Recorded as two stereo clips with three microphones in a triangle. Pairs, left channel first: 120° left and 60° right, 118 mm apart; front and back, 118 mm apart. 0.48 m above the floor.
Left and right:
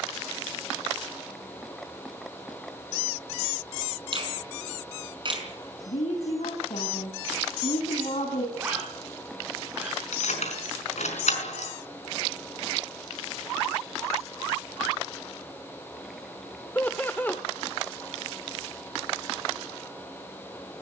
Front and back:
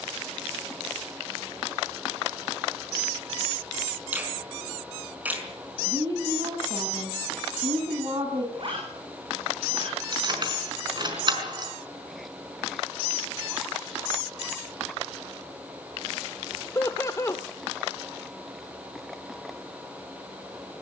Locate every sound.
4.1 s a finger snap: 105° right, 5.5 m
5.9 s a woman speaking: 135° left, 3.5 m
8.6 s a zipper: 135° right, 8.5 m
10.1 s keys jangling: 130° left, 4.5 m
16.8 s laughter: 55° left, 1.1 m